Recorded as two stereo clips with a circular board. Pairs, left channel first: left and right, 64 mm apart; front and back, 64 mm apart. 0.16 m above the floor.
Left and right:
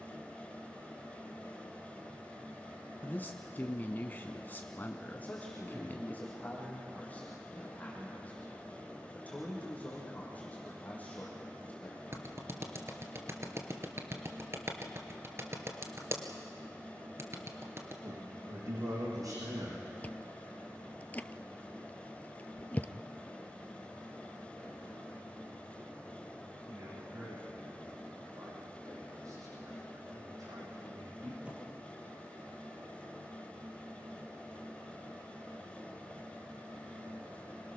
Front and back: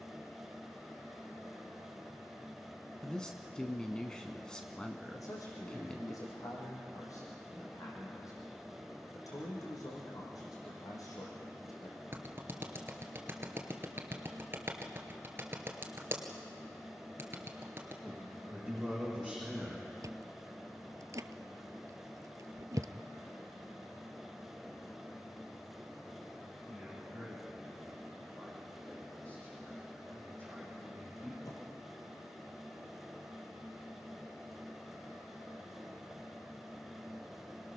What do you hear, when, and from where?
3.0 s a man speaking: 70° left, 1.1 m
5.1 s a man speaking: 25° left, 6 m
12.1 s a clap: 130° right, 2 m
18.0 s a man speaking: 80° right, 7.5 m
20.0 s chewing: 155° left, 0.7 m
26.7 s a man speaking: 65° right, 8.5 m
31.4 s a whoosh: 20° right, 3.5 m